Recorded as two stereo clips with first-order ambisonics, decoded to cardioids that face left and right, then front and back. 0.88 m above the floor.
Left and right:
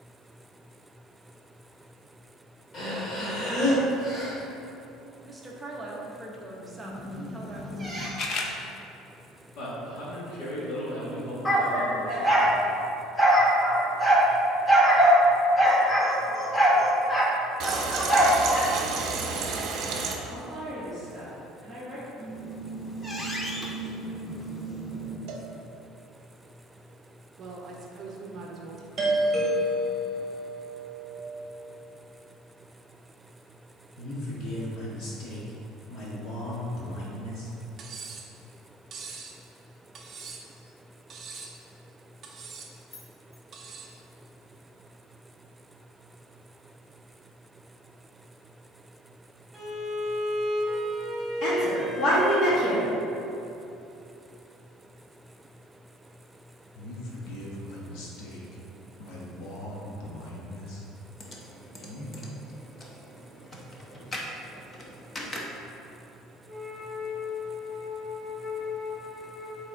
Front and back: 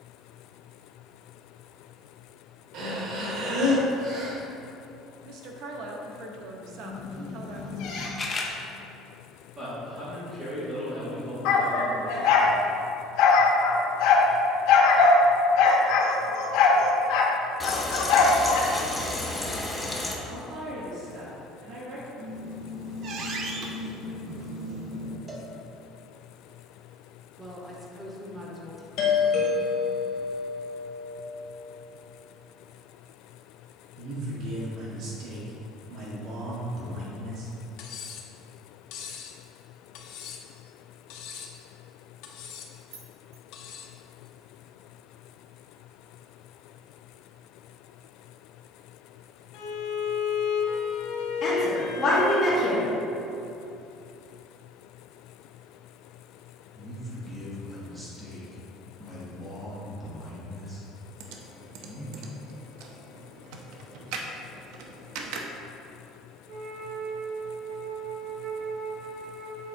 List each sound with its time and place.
2.7 s breathing: 150° left, 1.5 m
5.2 s a woman speaking: 170° right, 0.8 m
6.8 s a squeak: 5° right, 2.0 m
8.2 s a camera shutter: 70° left, 0.6 m
9.6 s a man speaking: 115° left, 1.8 m
11.4 s a dog barking: 10° left, 0.8 m
17.6 s frying: 80° right, 0.7 m
20.2 s a woman speaking: 175° left, 1.5 m
22.2 s a squeak: 165° left, 0.6 m
25.3 s a cowbell: 110° right, 0.8 m
27.4 s a woman speaking: 110° right, 0.8 m
29.0 s a doorbell: 15° right, 1.5 m
34.0 s a man speaking: 140° left, 1.8 m
37.8 s cutlery clinking: 25° right, 0.7 m
42.9 s keys jangling: 165° left, 0.7 m
49.5 s a violin: 5° left, 0.8 m
51.4 s a woman speaking: 55° left, 1.8 m
56.8 s a man speaking: 105° left, 1.3 m
61.2 s typing on a keyboard: 160° left, 0.7 m
66.5 s a flute: 165° left, 1.1 m